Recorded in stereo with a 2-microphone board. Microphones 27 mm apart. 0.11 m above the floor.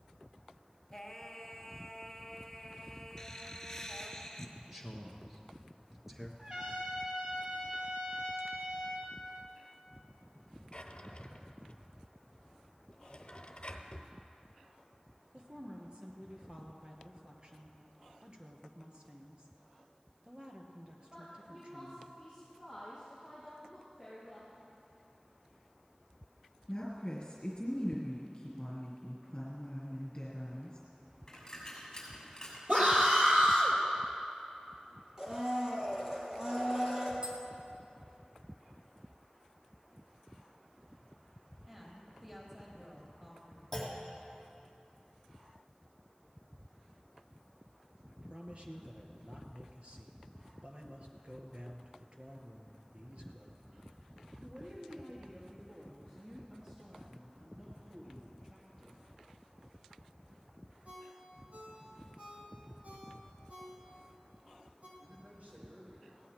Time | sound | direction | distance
0.9 | singing | 10° left (ahead or behind) | 1.5 m
3.2 | laughter | 20° left (ahead or behind) | 1.6 m
4.6 | a man speaking | 10° right (ahead or behind) | 1.4 m
6.4 | a trumpet | 35° right (ahead or behind) | 2 m
10.7 | a drawer | 40° left (ahead or behind) | 0.9 m
15.3 | a woman speaking | 35° right (ahead or behind) | 1.9 m
21.1 | a woman speaking | 25° right (ahead or behind) | 4.5 m
26.7 | a woman speaking | 35° left (ahead or behind) | 2 m
31.3 | a dropped coin | 20° left (ahead or behind) | 6 m
32.7 | a scream | 45° right (ahead or behind) | 4 m
35.2 | a blender | 25° right (ahead or behind) | 3.5 m
37.2 | tapping | 35° right (ahead or behind) | 2.5 m
41.7 | a woman speaking | 15° right (ahead or behind) | 4 m
43.7 | a clunk | 5° left (ahead or behind) | 3 m
48.1 | a man speaking | 45° right (ahead or behind) | 1.8 m
54.4 | a woman speaking | 30° right (ahead or behind) | 2.5 m
60.9 | a ringtone | 60° right (ahead or behind) | 4 m
65.0 | a man speaking | 70° right (ahead or behind) | 5.5 m